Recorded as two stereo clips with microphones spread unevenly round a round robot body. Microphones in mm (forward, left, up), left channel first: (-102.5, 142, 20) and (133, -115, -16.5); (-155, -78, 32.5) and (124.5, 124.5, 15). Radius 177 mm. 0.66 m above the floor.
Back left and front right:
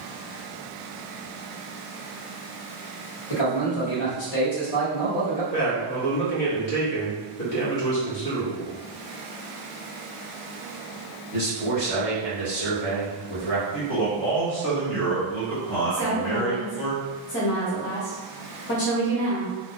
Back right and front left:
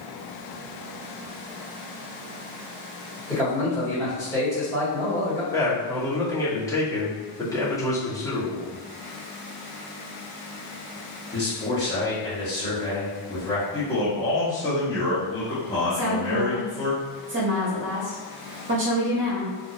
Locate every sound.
3.3 s a man speaking: 135° left, 1.7 m
5.5 s a man speaking: 135° left, 1.3 m
11.3 s a man speaking: 160° left, 1.7 m
13.7 s a man speaking: 150° left, 1.1 m
15.9 s a woman speaking: 80° left, 1.0 m